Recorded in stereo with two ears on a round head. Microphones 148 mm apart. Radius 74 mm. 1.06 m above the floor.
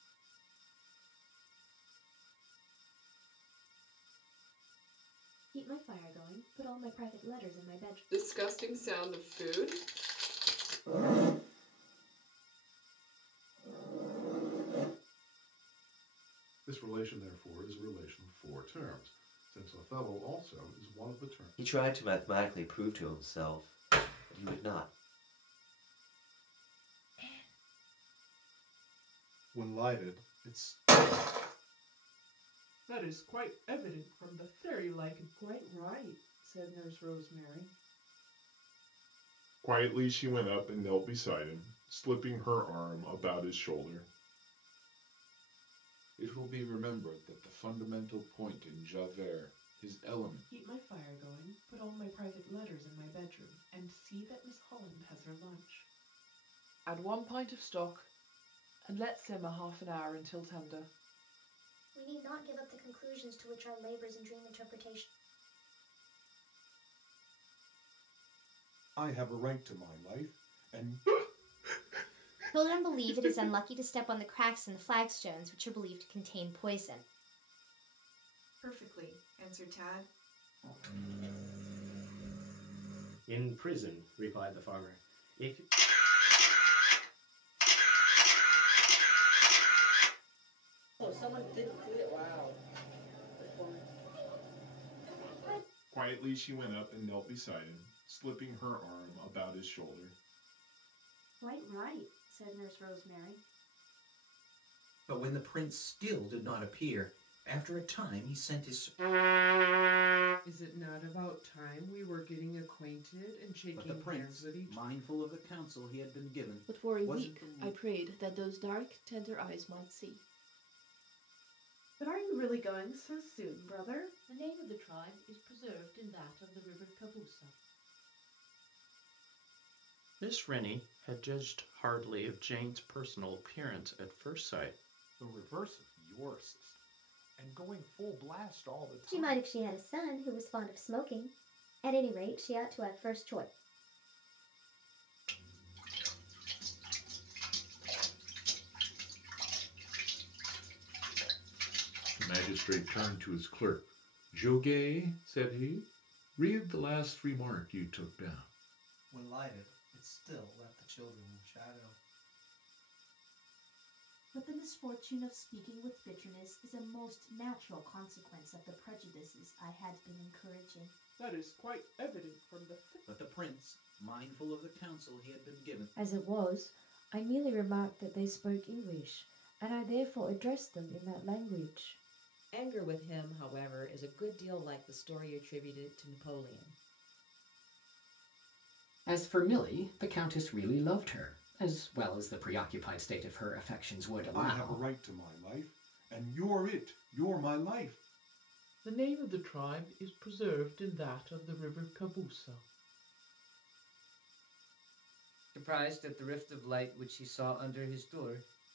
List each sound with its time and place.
5.5 s a woman speaking: 40° right (ahead or behind), 0.8 m
8.1 s crumpling: centre (ahead or behind), 0.7 m
10.9 s a zipper: 70° right (ahead or behind), 1.3 m
16.7 s a man speaking: 10° right (ahead or behind), 1.1 m
21.6 s a man speaking: 35° left (ahead or behind), 0.7 m
23.9 s a door slam: 75° right (ahead or behind), 1.4 m
27.2 s whispering: 65° left (ahead or behind), 0.8 m
29.5 s a man speaking: 60° right (ahead or behind), 0.9 m
30.9 s breaking glass: 15° right (ahead or behind), 0.6 m
32.9 s a woman speaking: 60° right (ahead or behind), 1.7 m
35.4 s a woman speaking: 75° right (ahead or behind), 1.0 m
39.6 s a man speaking: 25° right (ahead or behind), 0.5 m
46.2 s a man speaking: 55° right (ahead or behind), 0.6 m
50.5 s a woman speaking: 50° right (ahead or behind), 1.6 m
56.9 s a woman speaking: 10° right (ahead or behind), 0.5 m
62.0 s a woman speaking: 65° right (ahead or behind), 1.6 m
69.0 s a man speaking: 35° right (ahead or behind), 0.9 m
71.1 s a giggle: 65° right (ahead or behind), 0.7 m
72.5 s a woman speaking: 30° right (ahead or behind), 0.5 m
78.6 s a woman speaking: 60° right (ahead or behind), 1.4 m
80.6 s a microwave: 50° right (ahead or behind), 0.9 m
83.3 s a man speaking: 75° right (ahead or behind), 0.6 m
85.7 s a camera shutter: 50° left (ahead or behind), 0.9 m
91.0 s a microwave: 65° right (ahead or behind), 1.2 m
95.9 s a man speaking: 55° right (ahead or behind), 1.1 m
101.4 s a woman speaking: 85° right, 1.0 m
105.1 s a man speaking: 60° right (ahead or behind), 1.7 m
109.0 s a trumpet: 60° right (ahead or behind), 1.4 m
110.5 s a woman speaking: 60° left (ahead or behind), 0.7 m
113.8 s a man speaking: 20° left (ahead or behind), 0.5 m
116.7 s a woman speaking: 45° right (ahead or behind), 0.6 m
122.0 s a woman speaking: 30° left (ahead or behind), 0.8 m
124.3 s a woman speaking: 50° right (ahead or behind), 1.7 m
130.2 s a woman speaking: 70° right (ahead or behind), 0.5 m
135.2 s a man speaking: 10° right (ahead or behind), 0.6 m
139.1 s a woman speaking: 10° right (ahead or behind), 0.6 m
145.3 s a splash: 60° right (ahead or behind), 1.2 m
152.2 s a man speaking: 55° left (ahead or behind), 0.5 m
159.1 s a man speaking: 55° right (ahead or behind), 1.8 m
164.3 s a woman speaking: 20° left (ahead or behind), 1.3 m
171.2 s a woman speaking: 30° left (ahead or behind), 0.6 m
173.1 s a man speaking: 40° left (ahead or behind), 0.9 m
176.0 s a woman speaking: 15° right (ahead or behind), 0.5 m
182.5 s a woman speaking: 50° left (ahead or behind), 0.6 m
189.1 s a man speaking: 35° left (ahead or behind), 0.5 m
194.3 s a man speaking: 50° right (ahead or behind), 1.1 m
198.8 s a woman speaking: 5° right (ahead or behind), 0.6 m
205.6 s a man speaking: 65° right (ahead or behind), 0.7 m